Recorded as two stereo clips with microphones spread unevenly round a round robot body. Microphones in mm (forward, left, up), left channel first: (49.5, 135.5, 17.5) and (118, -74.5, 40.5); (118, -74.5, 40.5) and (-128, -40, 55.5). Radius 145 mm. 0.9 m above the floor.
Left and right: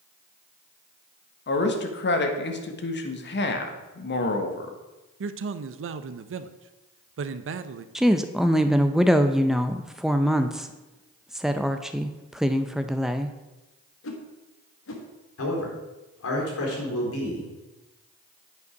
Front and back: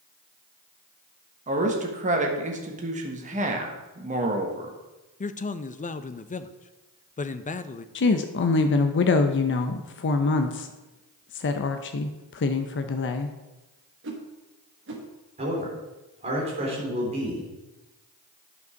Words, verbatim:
Aristocratic institutions have, moreover. Your tongue is loud in the village, but in battle it... She has only been a widow, you know, four months, said Archie, pleading for delay. However, our expression will be...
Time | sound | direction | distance
1.5 | a man speaking | 115° left | 1.4 m
5.2 | a man speaking | 60° right | 0.6 m
8.0 | a woman speaking | 20° left | 0.6 m
14.0 | a whoosh | 130° left | 1.4 m
15.4 | a man speaking | 105° left | 3.5 m